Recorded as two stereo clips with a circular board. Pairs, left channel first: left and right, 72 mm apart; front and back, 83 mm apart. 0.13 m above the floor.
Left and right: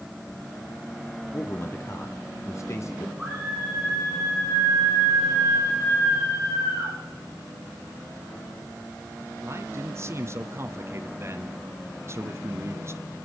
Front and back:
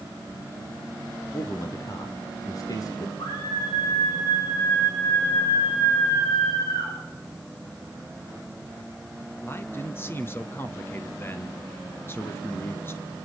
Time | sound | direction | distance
1.3 | a man speaking | 45° left | 4 m
3.2 | a scream | 10° right | 8.5 m
9.4 | a man speaking | 55° right | 1.7 m